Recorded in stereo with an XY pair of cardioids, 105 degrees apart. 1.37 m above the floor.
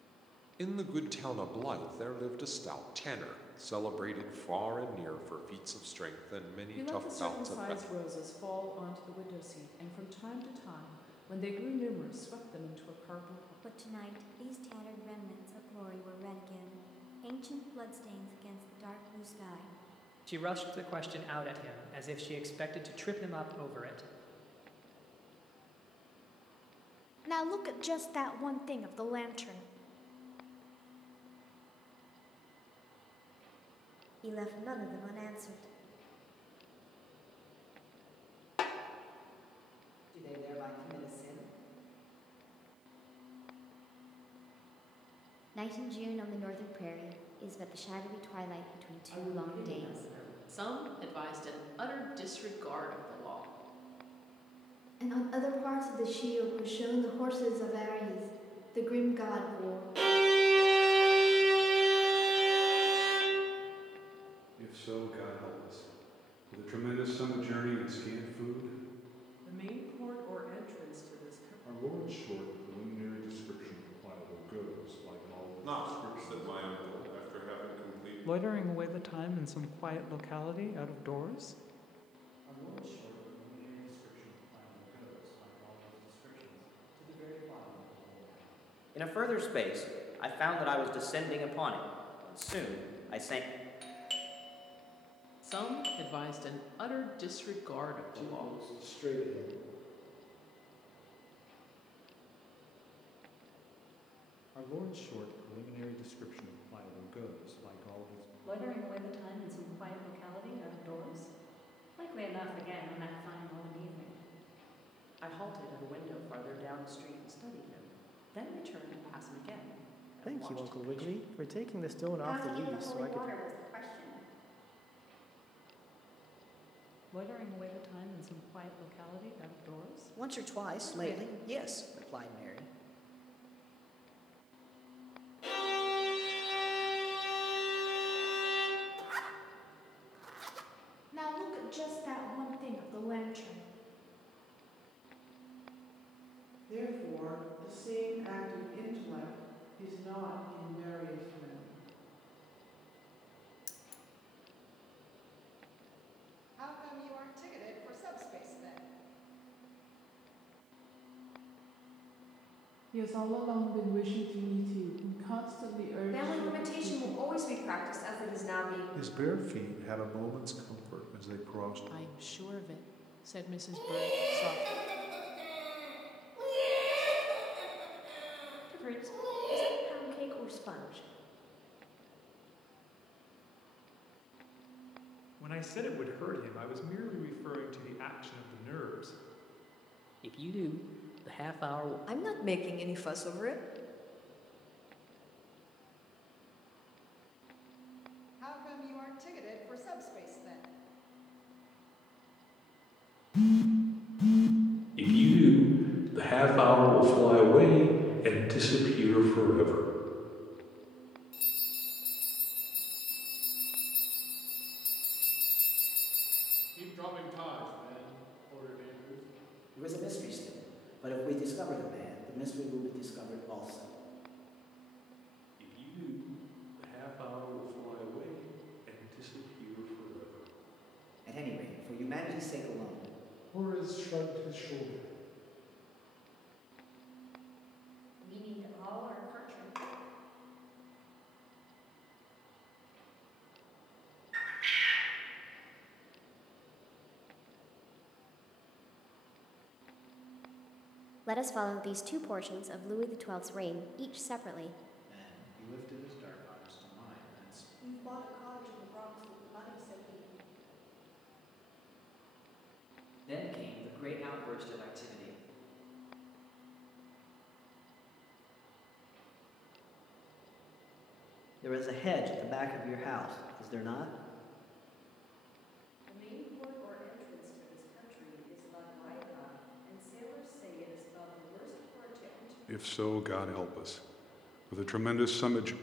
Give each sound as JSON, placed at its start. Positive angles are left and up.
{"t": 0.6, "sound": "a man speaking", "azimuth_deg": -15, "distance_m": 0.9}
{"t": 6.8, "sound": "a woman speaking", "azimuth_deg": 25, "distance_m": 0.7}
{"t": 13.6, "sound": "a woman speaking", "azimuth_deg": -10, "distance_m": 0.9}
{"t": 20.3, "sound": "a man speaking", "azimuth_deg": -10, "distance_m": 1.0}
{"t": 27.3, "sound": "a woman speaking", "azimuth_deg": 25, "distance_m": 0.5}
{"t": 34.2, "sound": "a woman speaking", "azimuth_deg": -25, "distance_m": 0.9}
{"t": 38.6, "sound": "a snare drum", "azimuth_deg": 60, "distance_m": 0.8}
{"t": 40.1, "sound": "a man speaking", "azimuth_deg": 60, "distance_m": 3.5}
{"t": 45.5, "sound": "a woman speaking", "azimuth_deg": 0, "distance_m": 0.8}
{"t": 49.1, "sound": "a woman speaking", "azimuth_deg": -65, "distance_m": 3.5}
{"t": 50.5, "sound": "a woman speaking", "azimuth_deg": -25, "distance_m": 1.9}
{"t": 55.0, "sound": "a woman speaking", "azimuth_deg": 0, "distance_m": 2.0}
{"t": 60.0, "sound": "a violin", "azimuth_deg": -40, "distance_m": 1.4}
{"t": 64.6, "sound": "a man speaking", "azimuth_deg": -60, "distance_m": 1.4}
{"t": 69.5, "sound": "a woman speaking", "azimuth_deg": -35, "distance_m": 1.7}
{"t": 71.7, "sound": "a man speaking", "azimuth_deg": -10, "distance_m": 1.9}
{"t": 75.6, "sound": "a man speaking", "azimuth_deg": -65, "distance_m": 2.0}
{"t": 78.2, "sound": "a woman speaking", "azimuth_deg": 55, "distance_m": 0.5}
{"t": 82.5, "sound": "a man speaking", "azimuth_deg": -55, "distance_m": 3.5}
{"t": 89.0, "sound": "a man speaking", "azimuth_deg": 45, "distance_m": 1.0}
{"t": 92.4, "sound": "tearing paper", "azimuth_deg": 5, "distance_m": 0.6}
{"t": 93.8, "sound": "a doorbell", "azimuth_deg": -5, "distance_m": 1.3}
{"t": 95.4, "sound": "a woman speaking", "azimuth_deg": 60, "distance_m": 0.6}
{"t": 98.2, "sound": "a man speaking", "azimuth_deg": 50, "distance_m": 2.5}
{"t": 104.5, "sound": "a man speaking", "azimuth_deg": 50, "distance_m": 0.9}
{"t": 108.5, "sound": "a woman speaking", "azimuth_deg": 5, "distance_m": 2.5}
{"t": 115.2, "sound": "a woman speaking", "azimuth_deg": -5, "distance_m": 1.9}
{"t": 120.2, "sound": "a man speaking", "azimuth_deg": -10, "distance_m": 0.6}
{"t": 122.2, "sound": "a woman speaking", "azimuth_deg": -5, "distance_m": 2.5}
{"t": 127.1, "sound": "a woman speaking", "azimuth_deg": 20, "distance_m": 1.0}
{"t": 130.2, "sound": "a man speaking", "azimuth_deg": -10, "distance_m": 0.9}
{"t": 135.4, "sound": "a violin", "azimuth_deg": 60, "distance_m": 3.0}
{"t": 139.0, "sound": "a zipper", "azimuth_deg": -30, "distance_m": 0.7}
{"t": 141.1, "sound": "a woman speaking", "azimuth_deg": 0, "distance_m": 1.4}
{"t": 146.7, "sound": "a woman speaking", "azimuth_deg": -45, "distance_m": 2.5}
{"t": 153.7, "sound": "keys jangling", "azimuth_deg": 60, "distance_m": 0.6}
{"t": 156.6, "sound": "a woman speaking", "azimuth_deg": -60, "distance_m": 2.0}
{"t": 162.9, "sound": "a woman speaking", "azimuth_deg": -70, "distance_m": 0.8}
{"t": 166.1, "sound": "a woman speaking", "azimuth_deg": 45, "distance_m": 2.0}
{"t": 168.9, "sound": "a man speaking", "azimuth_deg": -65, "distance_m": 0.9}
{"t": 171.9, "sound": "a woman speaking", "azimuth_deg": 30, "distance_m": 0.6}
{"t": 173.7, "sound": "laughter", "azimuth_deg": -40, "distance_m": 2.5}
{"t": 178.7, "sound": "a woman speaking", "azimuth_deg": 45, "distance_m": 1.6}
{"t": 185.4, "sound": "a man speaking", "azimuth_deg": 70, "distance_m": 1.1}
{"t": 190.2, "sound": "a man speaking", "azimuth_deg": 5, "distance_m": 0.7}
{"t": 192.1, "sound": "a woman speaking", "azimuth_deg": 25, "distance_m": 0.9}
{"t": 198.4, "sound": "a woman speaking", "azimuth_deg": 15, "distance_m": 1.7}
{"t": 203.3, "sound": "a phone buzzing", "azimuth_deg": 30, "distance_m": 0.6}
{"t": 205.0, "sound": "a man speaking", "azimuth_deg": 30, "distance_m": 2.5}
{"t": 211.3, "sound": "a bell", "azimuth_deg": 65, "distance_m": 2.5}
{"t": 216.8, "sound": "a man speaking", "azimuth_deg": -45, "distance_m": 3.0}
{"t": 219.8, "sound": "a man speaking", "azimuth_deg": 5, "distance_m": 3.0}
{"t": 225.6, "sound": "a man speaking", "azimuth_deg": -65, "distance_m": 2.0}
{"t": 231.3, "sound": "a man speaking", "azimuth_deg": -35, "distance_m": 2.0}
{"t": 233.5, "sound": "a man speaking", "azimuth_deg": 65, "distance_m": 1.3}
{"t": 238.2, "sound": "a woman speaking", "azimuth_deg": -55, "distance_m": 3.5}
{"t": 239.8, "sound": "a splash", "azimuth_deg": -15, "distance_m": 2.0}
{"t": 244.3, "sound": "a bird", "azimuth_deg": -50, "distance_m": 1.6}
{"t": 251.3, "sound": "a woman speaking", "azimuth_deg": -5, "distance_m": 0.6}
{"t": 255.1, "sound": "a man speaking", "azimuth_deg": -15, "distance_m": 3.0}
{"t": 257.8, "sound": "a woman speaking", "azimuth_deg": -5, "distance_m": 3.0}
{"t": 263.3, "sound": "a man speaking", "azimuth_deg": 30, "distance_m": 3.5}
{"t": 271.6, "sound": "a man speaking", "azimuth_deg": 45, "distance_m": 1.1}
{"t": 276.1, "sound": "a woman speaking", "azimuth_deg": 55, "distance_m": 3.5}
{"t": 282.7, "sound": "a man speaking", "azimuth_deg": 15, "distance_m": 0.5}